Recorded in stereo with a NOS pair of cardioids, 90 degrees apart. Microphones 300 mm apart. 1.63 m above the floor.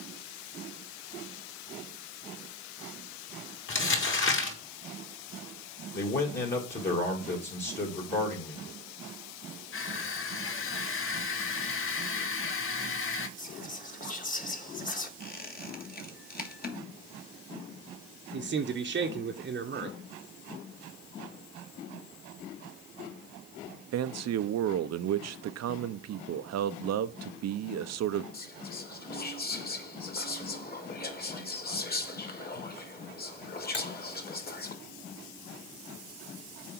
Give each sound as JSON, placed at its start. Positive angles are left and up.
{"t": 3.7, "sound": "crumpling", "azimuth_deg": 40, "distance_m": 3.0}
{"t": 5.9, "sound": "a man speaking", "azimuth_deg": 35, "distance_m": 2.5}
{"t": 9.7, "sound": "crushing", "azimuth_deg": 45, "distance_m": 1.5}
{"t": 13.4, "sound": "whispering", "azimuth_deg": 25, "distance_m": 2.0}
{"t": 15.2, "sound": "a squeak", "azimuth_deg": 30, "distance_m": 1.8}
{"t": 18.3, "sound": "a man speaking", "azimuth_deg": -35, "distance_m": 1.0}
{"t": 23.9, "sound": "a man speaking", "azimuth_deg": -60, "distance_m": 0.8}
{"t": 28.3, "sound": "whispering", "azimuth_deg": 30, "distance_m": 2.5}
{"t": 33.7, "sound": "cutlery clinking", "azimuth_deg": 55, "distance_m": 3.5}